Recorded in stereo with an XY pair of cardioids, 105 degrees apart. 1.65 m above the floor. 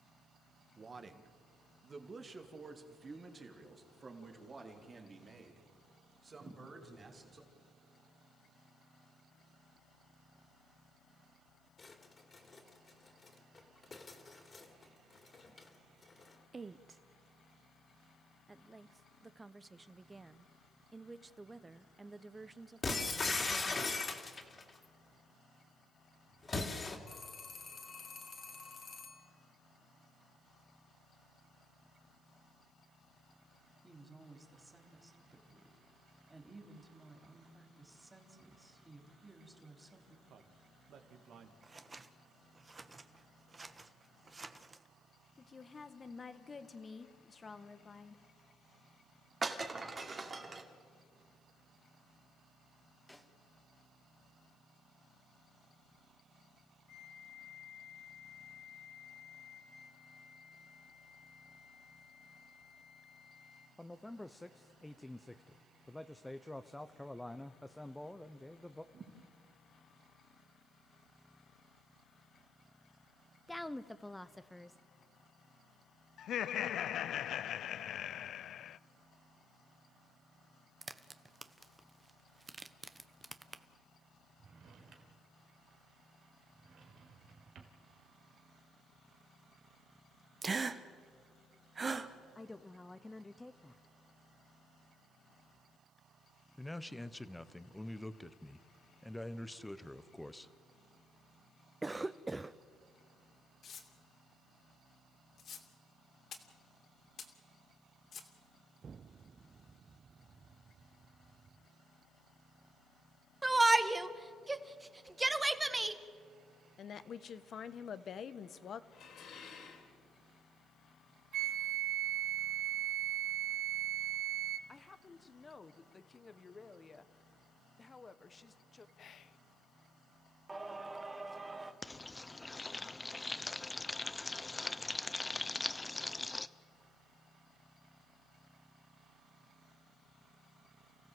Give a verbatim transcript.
Wadding. The bush affords few materials from which wadding can be made. Some birds' nests Eight. At length the conversation began, in which the weather and the diversions of the He was always the saddest of the group, and even to my unpracticed senses, he appears to have suffered. But let me blind. The Jew has been mighty good to me, Strong replied. On November sixth, eighteen sixty, the legislature of South Carolina assembled and gave the vote. Down with the philosophers. I don't know how I can undertake that. And now she answered nothing, only looked at me, and I understood her, of course. That we should find him a babe and swap. I happen to know that the king of Euralia, however, she's just...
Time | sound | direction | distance
0.8 | a man speaking | 30° right | 1.7 m
6.4 | a thud | 30° right | 3 m
11.8 | a drawer | 30° left | 3 m
16.5 | a woman speaking | 30° right | 0.7 m
18.5 | a woman speaking | 20° right | 0.9 m
22.8 | breaking glass | 30° left | 3 m
27.1 | a phone ringing | 35° left | 2 m
33.8 | a woman speaking | 15° right | 4 m
40.3 | a man speaking | 65° right | 2.5 m
41.6 | scissors | 25° right | 1.4 m
45.4 | a woman speaking | 30° left | 1.6 m
49.4 | breaking glass | 35° right | 2.5 m
53.1 | a snare drum | 10° left | 1.9 m
56.9 | a flute | 65° left | 3.5 m
59.7 | a flute | 25° left | 1.6 m
63.8 | a man speaking | 5° left | 0.7 m
68.9 | a thud | 45° right | 5 m
73.5 | a woman speaking | 10° left | 0.6 m
76.2 | laughter | 60° left | 0.6 m
80.8 | a crack | 20° right | 1.0 m
84.4 | a drawer | 65° right | 3 m
90.4 | a gasp | 30° right | 1.2 m
92.3 | a woman speaking | 15° left | 0.6 m
96.6 | a man speaking | 5° left | 1.0 m
101.8 | a cough | 15° right | 0.6 m
103.6 | tearing paper | 55° left | 3 m
108.8 | an explosion | 40° right | 0.6 m
113.4 | a shout | 15° right | 1.6 m
116.8 | a woman speaking | 50° left | 1.1 m
118.9 | dishes clattering | 65° left | 3.5 m
121.3 | a flute | 70° right | 0.7 m
124.7 | a woman speaking | 30° left | 1.2 m
129.0 | whispering | 50° left | 0.6 m
130.5 | singing | 20° right | 1.5 m
131.8 | frying | 15° left | 0.6 m